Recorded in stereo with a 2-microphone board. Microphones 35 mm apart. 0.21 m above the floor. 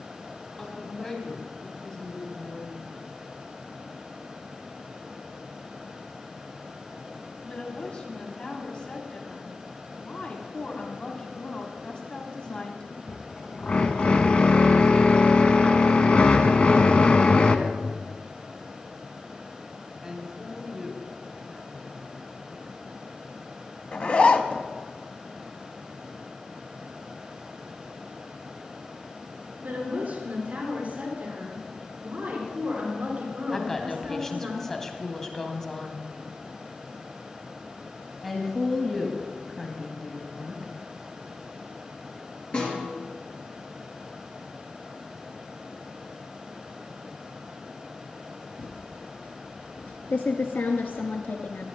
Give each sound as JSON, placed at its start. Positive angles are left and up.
{"t": 0.6, "sound": "a woman speaking", "side_deg": 25, "distance_m": 1.3}
{"t": 7.4, "sound": "a woman speaking", "side_deg": 30, "distance_m": 1.5}
{"t": 13.1, "sound": "a drill", "side_deg": 40, "distance_m": 0.7}
{"t": 20.0, "sound": "a woman speaking", "side_deg": -15, "distance_m": 1.0}
{"t": 23.9, "sound": "a zipper", "side_deg": 40, "distance_m": 0.7}
{"t": 29.6, "sound": "a woman speaking", "side_deg": -45, "distance_m": 3.0}
{"t": 33.5, "sound": "a woman speaking", "side_deg": 10, "distance_m": 1.0}
{"t": 38.2, "sound": "a woman speaking", "side_deg": 5, "distance_m": 1.1}
{"t": 42.5, "sound": "a snare drum", "side_deg": 35, "distance_m": 4.5}
{"t": 48.6, "sound": "typing on a keyboard", "side_deg": 75, "distance_m": 1.0}